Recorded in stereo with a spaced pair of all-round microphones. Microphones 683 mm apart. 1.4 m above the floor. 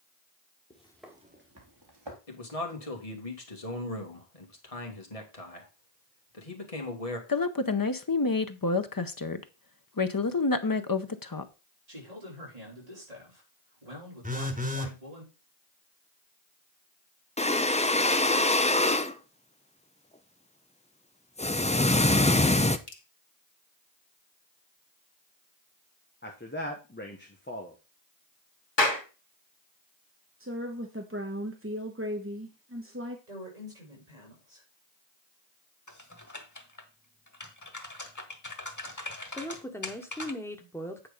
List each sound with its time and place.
0.7 s footsteps: 10° left (ahead or behind), 1.6 m; by 2.2 s 45° right (ahead or behind), 1.8 m
2.3 s a man speaking: 60° left (ahead or behind), 2.5 m
7.3 s a woman speaking: 30° left (ahead or behind), 0.7 m
11.9 s a man speaking: 65° right (ahead or behind), 4.5 m
14.2 s a phone buzzing: 10° right (ahead or behind), 1.3 m
17.4 s breathing: 10° left (ahead or behind), 0.6 m
22.9 s dripping: 70° left (ahead or behind), 1.5 m
26.2 s a man speaking: 15° left (ahead or behind), 1.3 m
28.8 s a clap: 40° left (ahead or behind), 3 m
30.4 s a woman speaking: 20° right (ahead or behind), 1.0 m
33.3 s a woman speaking: 80° right, 5.5 m
35.9 s typing on a keyboard: 25° left (ahead or behind), 1.4 m
39.3 s a woman speaking: 5° left (ahead or behind), 1.0 m